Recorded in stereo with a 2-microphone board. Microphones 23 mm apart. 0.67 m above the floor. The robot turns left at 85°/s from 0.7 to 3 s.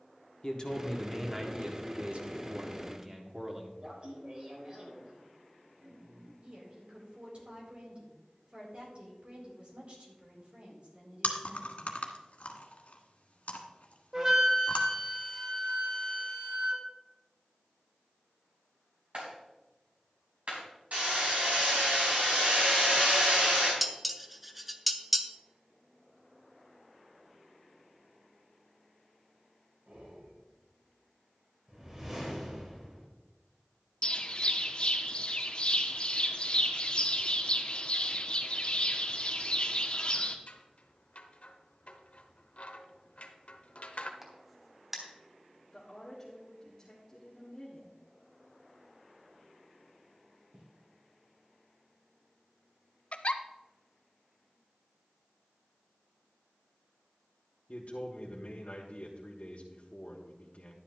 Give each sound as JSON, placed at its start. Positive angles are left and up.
{"t": 0.4, "sound": "a man speaking", "azimuth_deg": 40, "distance_m": 1.7}
{"t": 3.8, "sound": "laughter", "side_deg": -45, "distance_m": 3.5}
{"t": 6.4, "sound": "a woman speaking", "side_deg": -50, "distance_m": 3.5}
{"t": 11.2, "sound": "chewing", "side_deg": 70, "distance_m": 1.4}
{"t": 14.1, "sound": "a flute", "side_deg": -25, "distance_m": 1.3}
{"t": 19.1, "sound": "a clap", "side_deg": -50, "distance_m": 4.0}
{"t": 20.9, "sound": "hammering", "side_deg": -75, "distance_m": 5.0}
{"t": 23.8, "sound": "dishes clattering", "side_deg": -5, "distance_m": 0.6}
{"t": 29.9, "sound": "breathing", "side_deg": -75, "distance_m": 2.5}
{"t": 31.7, "sound": "a whoosh", "side_deg": -25, "distance_m": 4.0}
{"t": 34.0, "sound": "a bird", "side_deg": 40, "distance_m": 0.9}
{"t": 40.5, "sound": "scissors", "side_deg": 60, "distance_m": 0.9}
{"t": 44.2, "sound": "a crack", "side_deg": -10, "distance_m": 3.0}
{"t": 45.7, "sound": "a woman speaking", "side_deg": 20, "distance_m": 1.8}
{"t": 50.5, "sound": "footsteps", "side_deg": -45, "distance_m": 4.0}
{"t": 53.1, "sound": "a giggle", "side_deg": 60, "distance_m": 0.6}
{"t": 57.7, "sound": "a man speaking", "side_deg": 65, "distance_m": 1.4}